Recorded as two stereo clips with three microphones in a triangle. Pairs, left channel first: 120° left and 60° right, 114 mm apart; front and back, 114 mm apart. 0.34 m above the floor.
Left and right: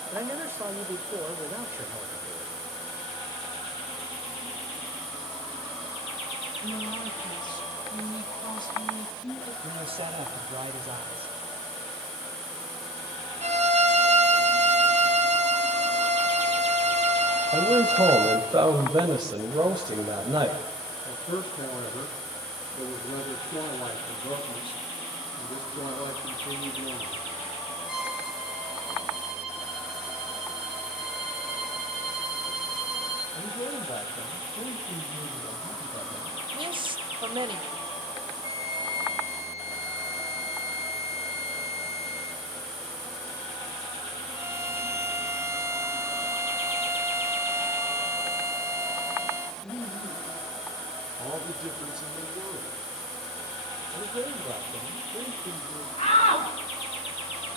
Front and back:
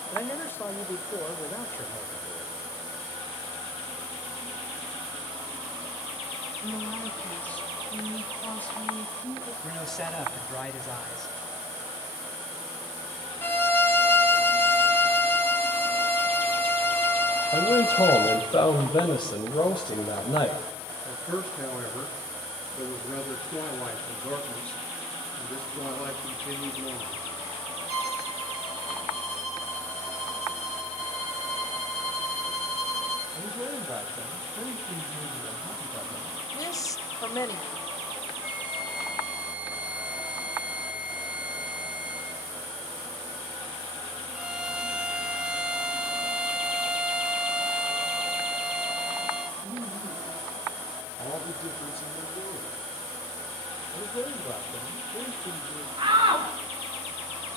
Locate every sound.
0.1 s a man speaking: 35° right, 1.2 m
6.6 s a woman speaking: 75° left, 4 m
9.6 s a man speaking: 85° right, 2.5 m
13.4 s a violin: 70° right, 1.8 m
17.5 s a man speaking: 25° right, 1.8 m
21.1 s a man speaking: 80° left, 4.5 m
27.9 s a violin: 25° left, 4.5 m
33.4 s a man speaking: 100° left, 2.5 m
36.5 s a woman speaking: 50° right, 1.1 m
38.4 s a flute: 105° left, 5 m
44.4 s a violin: 105° right, 0.6 m
49.6 s laughter: 160° left, 4.5 m
51.2 s a man speaking: 25° left, 3.5 m
53.9 s a man speaking: 40° right, 1.1 m
56.0 s a shout: 135° left, 5 m